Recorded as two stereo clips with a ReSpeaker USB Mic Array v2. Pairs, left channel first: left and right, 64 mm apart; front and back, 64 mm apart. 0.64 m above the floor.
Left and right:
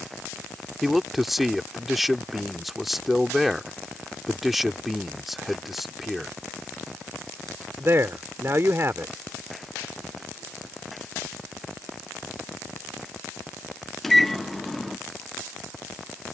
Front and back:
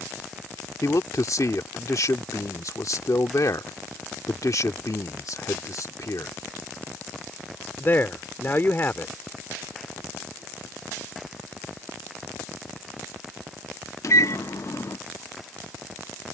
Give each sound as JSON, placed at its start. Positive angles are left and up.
{"t": 0.8, "sound": "a man speaking", "azimuth_deg": -5}
{"t": 7.8, "sound": "a man speaking", "azimuth_deg": -50}
{"t": 14.0, "sound": "a microwave", "azimuth_deg": 5}